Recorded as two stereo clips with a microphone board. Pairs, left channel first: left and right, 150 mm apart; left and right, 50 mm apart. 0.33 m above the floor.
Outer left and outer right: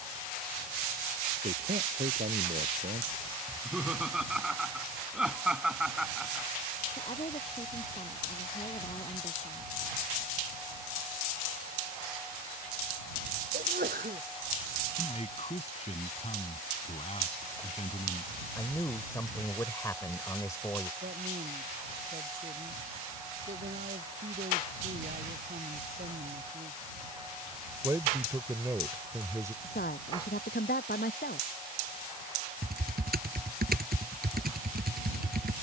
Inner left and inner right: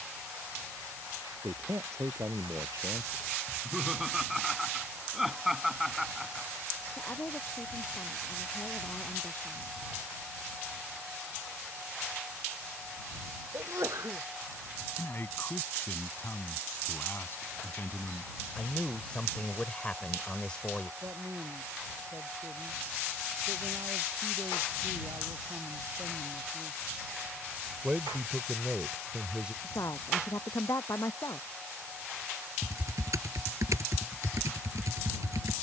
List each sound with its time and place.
1.4 s a man speaking: 75° right (ahead or behind)
3.5 s laughter: 5° right (ahead or behind)
7.0 s a woman speaking: 45° left (ahead or behind)
13.5 s a sneeze: 75° right (ahead or behind)
15.0 s a man speaking: 45° left (ahead or behind)
18.6 s a man speaking: 20° left (ahead or behind)
21.0 s a man speaking: 75° right (ahead or behind)
27.8 s a man speaking: 20° right (ahead or behind)
29.6 s a woman speaking: 85° left
32.6 s typing on a keyboard: 80° right